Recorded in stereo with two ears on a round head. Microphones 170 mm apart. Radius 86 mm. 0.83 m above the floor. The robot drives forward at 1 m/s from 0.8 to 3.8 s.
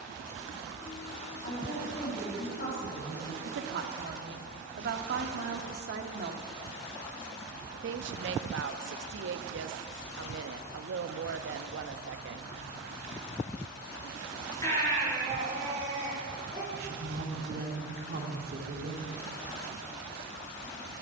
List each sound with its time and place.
1.4 s a woman speaking: 40° left (ahead or behind), 5.5 m; by 3.3 s 55° left (ahead or behind), 4.5 m
3.4 s a woman speaking: 70° right (ahead or behind), 1.2 m; by 6.6 s 60° right (ahead or behind), 1.4 m
7.7 s a woman speaking: 70° right (ahead or behind), 0.8 m
14.6 s a baby crying: 15° left (ahead or behind), 5.5 m
16.7 s a woman speaking: 55° right (ahead or behind), 2.5 m